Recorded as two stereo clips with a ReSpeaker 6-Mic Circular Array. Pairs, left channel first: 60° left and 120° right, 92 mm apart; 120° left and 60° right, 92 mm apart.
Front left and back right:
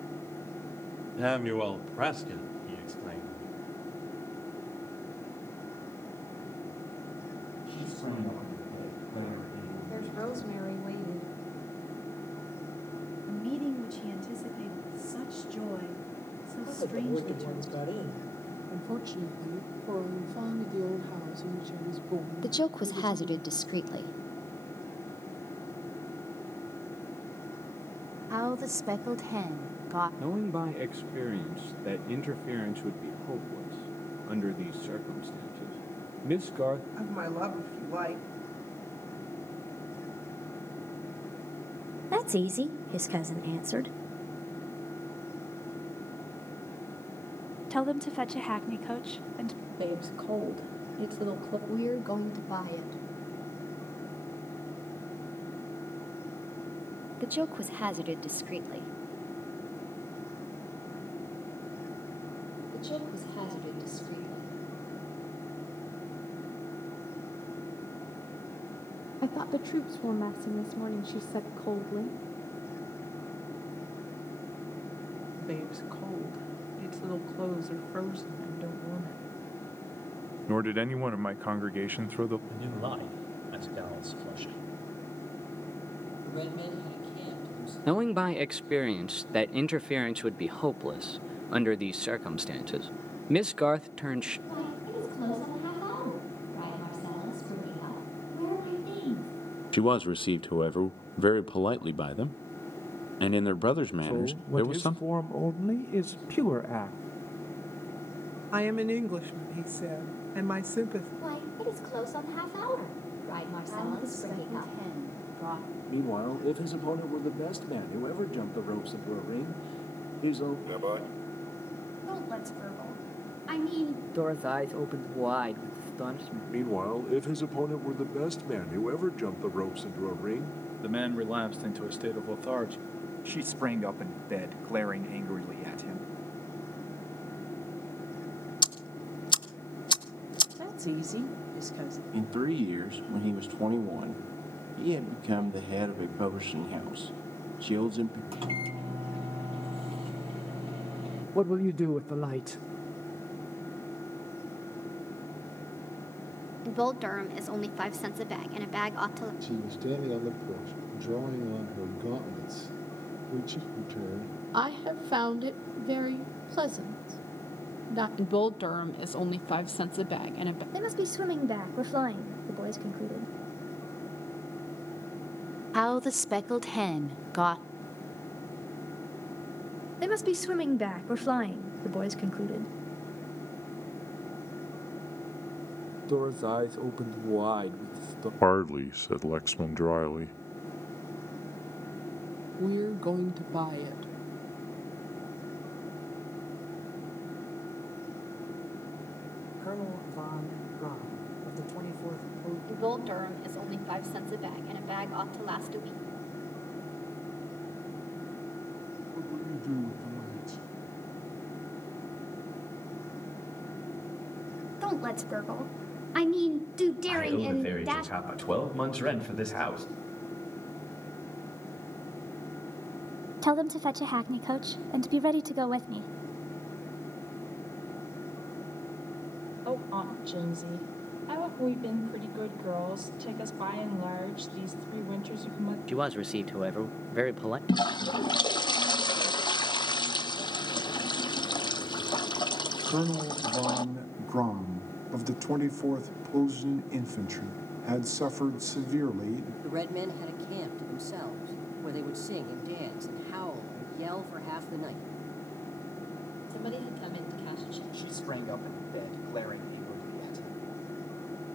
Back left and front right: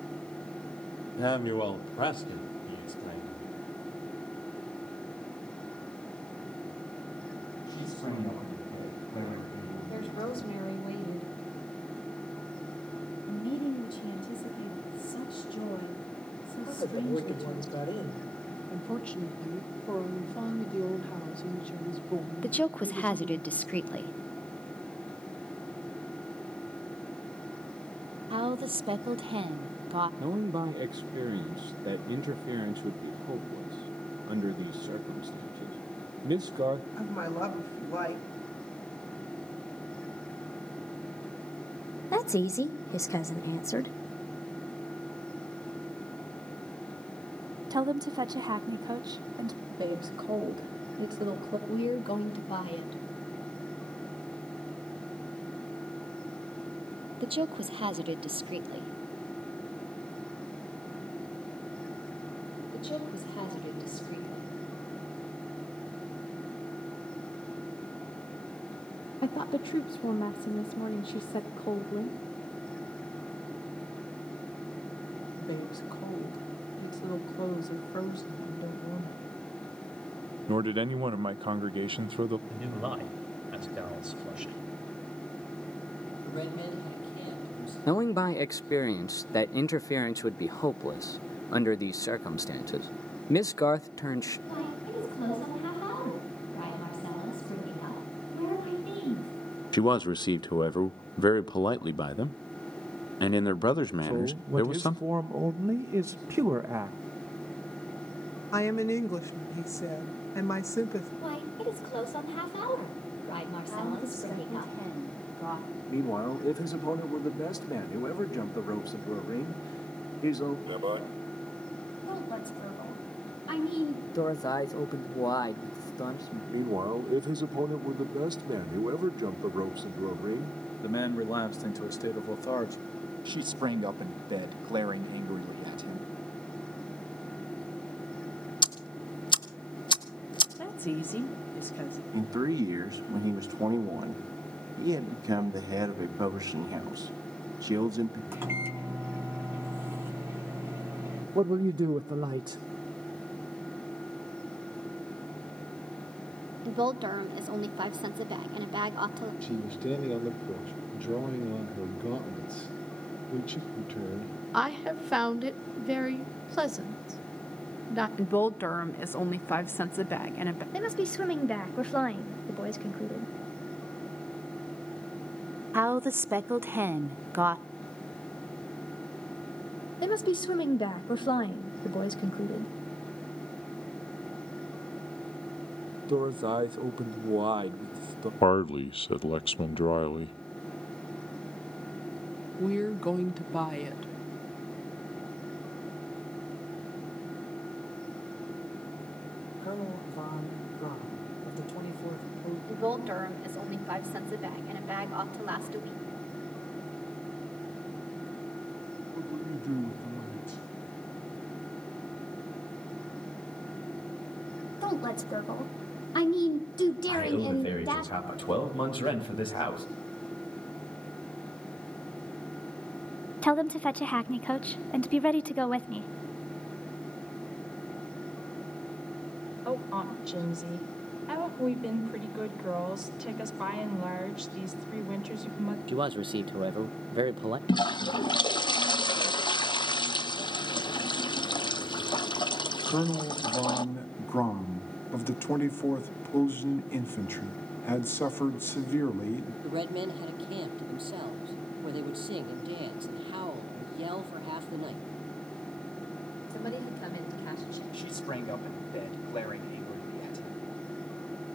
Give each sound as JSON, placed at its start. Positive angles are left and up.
{"t": 1.2, "sound": "a man speaking", "azimuth_deg": 160, "distance_m": 1.6}
{"t": 7.7, "sound": "a man speaking", "azimuth_deg": 80, "distance_m": 9.5}
{"t": 9.9, "sound": "a woman speaking", "azimuth_deg": 120, "distance_m": 6.0}
{"t": 13.3, "sound": "a woman speaking", "azimuth_deg": 140, "distance_m": 2.5}
{"t": 16.7, "sound": "a woman speaking", "azimuth_deg": 85, "distance_m": 4.0}
{"t": 18.7, "sound": "a woman speaking", "azimuth_deg": -165, "distance_m": 3.0}
{"t": 22.4, "sound": "a woman speaking", "azimuth_deg": 50, "distance_m": 0.8}
{"t": 28.3, "sound": "a woman speaking", "azimuth_deg": -60, "distance_m": 0.8}
{"t": 30.2, "sound": "a man speaking", "azimuth_deg": -60, "distance_m": 0.8}
{"t": 37.0, "sound": "a woman speaking", "azimuth_deg": 180, "distance_m": 6.0}
{"t": 42.1, "sound": "a woman speaking", "azimuth_deg": 175, "distance_m": 1.3}
{"t": 47.7, "sound": "a woman speaking", "azimuth_deg": -20, "distance_m": 0.5}
{"t": 49.7, "sound": "a woman speaking", "azimuth_deg": -100, "distance_m": 2.5}
{"t": 51.7, "sound": "a woman speaking", "azimuth_deg": 115, "distance_m": 2.0}
{"t": 57.2, "sound": "a woman speaking", "azimuth_deg": -50, "distance_m": 1.2}
{"t": 62.7, "sound": "a woman speaking", "azimuth_deg": 95, "distance_m": 4.5}
{"t": 69.2, "sound": "a woman speaking", "azimuth_deg": 100, "distance_m": 1.6}
{"t": 75.4, "sound": "a woman speaking", "azimuth_deg": 160, "distance_m": 2.5}
{"t": 80.5, "sound": "a man speaking", "azimuth_deg": -50, "distance_m": 0.8}
{"t": 82.5, "sound": "a man speaking", "azimuth_deg": -140, "distance_m": 6.0}
{"t": 86.2, "sound": "a man speaking", "azimuth_deg": 90, "distance_m": 8.5}
{"t": 87.9, "sound": "a man speaking", "azimuth_deg": 160, "distance_m": 0.6}
{"t": 94.5, "sound": "a woman speaking", "azimuth_deg": 105, "distance_m": 9.5}
{"t": 99.7, "sound": "a man speaking", "azimuth_deg": 85, "distance_m": 0.6}
{"t": 104.0, "sound": "a man speaking", "azimuth_deg": 0, "distance_m": 0.8}
{"t": 108.5, "sound": "a woman speaking", "azimuth_deg": 175, "distance_m": 1.3}
{"t": 111.2, "sound": "a woman speaking", "azimuth_deg": 115, "distance_m": 4.5}
{"t": 113.7, "sound": "a woman speaking", "azimuth_deg": 180, "distance_m": 2.5}
{"t": 115.9, "sound": "a man speaking", "azimuth_deg": 75, "distance_m": 2.0}
{"t": 120.7, "sound": "a man speaking", "azimuth_deg": -90, "distance_m": 4.5}
{"t": 122.1, "sound": "a woman speaking", "azimuth_deg": 145, "distance_m": 8.0}
{"t": 124.2, "sound": "a man speaking", "azimuth_deg": 165, "distance_m": 1.0}
{"t": 126.5, "sound": "a man speaking", "azimuth_deg": -25, "distance_m": 1.2}
{"t": 130.8, "sound": "a man speaking", "azimuth_deg": 165, "distance_m": 1.3}
{"t": 133.2, "sound": "a man speaking", "azimuth_deg": -55, "distance_m": 1.3}
{"t": 138.6, "sound": "ticking", "azimuth_deg": 90, "distance_m": 1.1}
{"t": 140.6, "sound": "a woman speaking", "azimuth_deg": -175, "distance_m": 1.9}
{"t": 142.1, "sound": "a man speaking", "azimuth_deg": -105, "distance_m": 2.0}
{"t": 148.3, "sound": "a microwave", "azimuth_deg": -125, "distance_m": 2.5}
{"t": 151.3, "sound": "a man speaking", "azimuth_deg": -30, "distance_m": 0.8}
{"t": 156.7, "sound": "a woman speaking", "azimuth_deg": -30, "distance_m": 1.2}
{"t": 159.4, "sound": "a man speaking", "azimuth_deg": -165, "distance_m": 4.0}
{"t": 164.5, "sound": "a woman speaking", "azimuth_deg": -145, "distance_m": 1.2}
{"t": 168.2, "sound": "a woman speaking", "azimuth_deg": 55, "distance_m": 0.7}
{"t": 170.7, "sound": "a woman speaking", "azimuth_deg": -160, "distance_m": 1.4}
{"t": 175.7, "sound": "a woman speaking", "azimuth_deg": -30, "distance_m": 0.5}
{"t": 180.0, "sound": "a woman speaking", "azimuth_deg": 150, "distance_m": 1.4}
{"t": 186.1, "sound": "a man speaking", "azimuth_deg": -85, "distance_m": 0.9}
{"t": 188.4, "sound": "a man speaking", "azimuth_deg": 120, "distance_m": 0.5}
{"t": 192.6, "sound": "a woman speaking", "azimuth_deg": -155, "distance_m": 0.8}
{"t": 199.6, "sound": "a man speaking", "azimuth_deg": 120, "distance_m": 4.0}
{"t": 202.7, "sound": "a woman speaking", "azimuth_deg": -130, "distance_m": 5.0}
{"t": 209.1, "sound": "a man speaking", "azimuth_deg": -175, "distance_m": 7.5}
{"t": 214.8, "sound": "a woman speaking", "azimuth_deg": 155, "distance_m": 2.5}
{"t": 217.1, "sound": "a man speaking", "azimuth_deg": 140, "distance_m": 6.5}
{"t": 223.4, "sound": "a woman speaking", "azimuth_deg": -165, "distance_m": 0.7}
{"t": 229.7, "sound": "a woman speaking", "azimuth_deg": -145, "distance_m": 5.0}
{"t": 235.9, "sound": "a man speaking", "azimuth_deg": -40, "distance_m": 0.7}
{"t": 237.7, "sound": "a toilet flushing", "azimuth_deg": 90, "distance_m": 0.5}
{"t": 242.8, "sound": "a man speaking", "azimuth_deg": -175, "distance_m": 2.0}
{"t": 249.6, "sound": "a man speaking", "azimuth_deg": -70, "distance_m": 1.9}
{"t": 256.5, "sound": "a woman speaking", "azimuth_deg": 75, "distance_m": 5.5}
{"t": 257.9, "sound": "a man speaking", "azimuth_deg": 95, "distance_m": 3.5}